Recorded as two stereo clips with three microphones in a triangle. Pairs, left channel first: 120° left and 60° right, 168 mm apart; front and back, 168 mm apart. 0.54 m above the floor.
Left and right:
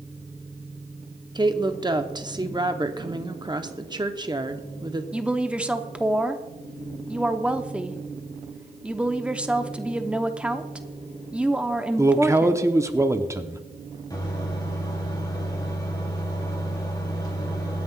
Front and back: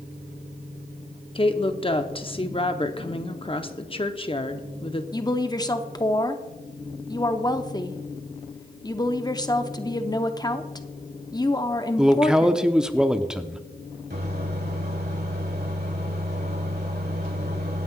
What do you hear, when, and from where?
1.4 s a woman speaking: 20° right, 0.8 m
5.1 s a woman speaking: 15° left, 0.7 m
12.0 s a man speaking: 100° right, 0.7 m
14.1 s a microwave: 175° right, 2.5 m